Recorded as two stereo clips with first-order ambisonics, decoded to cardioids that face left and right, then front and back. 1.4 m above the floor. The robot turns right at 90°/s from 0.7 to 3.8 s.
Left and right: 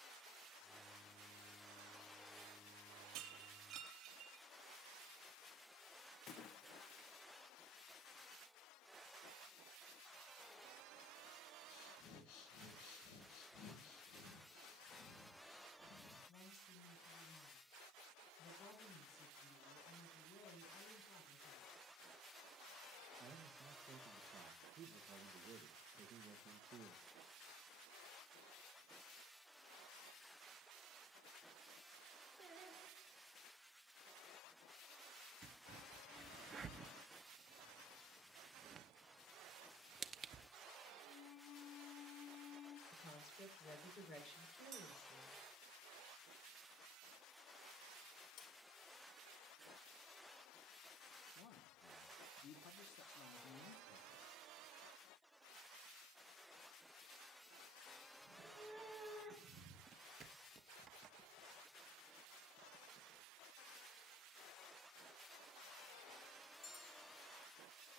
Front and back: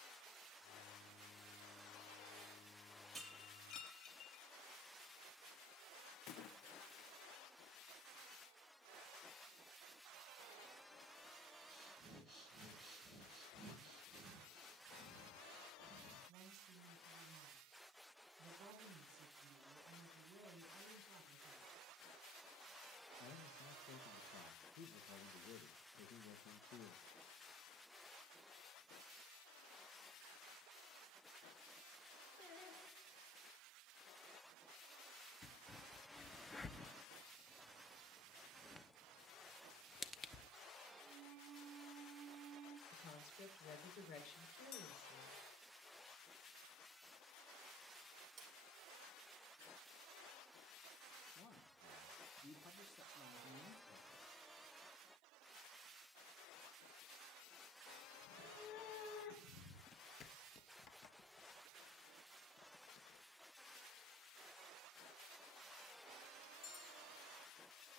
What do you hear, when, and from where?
3.1 s breaking glass: 95° right, 4 m; by 4.5 s 35° right, 4 m
6.3 s a splash: 40° left, 0.9 m
11.7 s breathing: 85° left, 7.5 m
16.3 s a woman speaking: 140° left, 5 m
23.2 s a man speaking: 25° right, 1.2 m
32.4 s singing: 5° left, 7 m
35.4 s a crack: 60° right, 0.8 m
41.0 s a flute: 135° left, 1.0 m
42.9 s a woman speaking: 30° left, 5 m
44.7 s a chime: 30° right, 0.7 m
48.4 s cutlery clinking: 120° left, 3 m
51.4 s a man speaking: 65° left, 1.5 m
58.2 s a cat meowing: 5° right, 6.5 m
59.9 s footsteps: 55° right, 1.5 m; by 63.2 s 10° right, 3.5 m
66.6 s a bell: 35° left, 2 m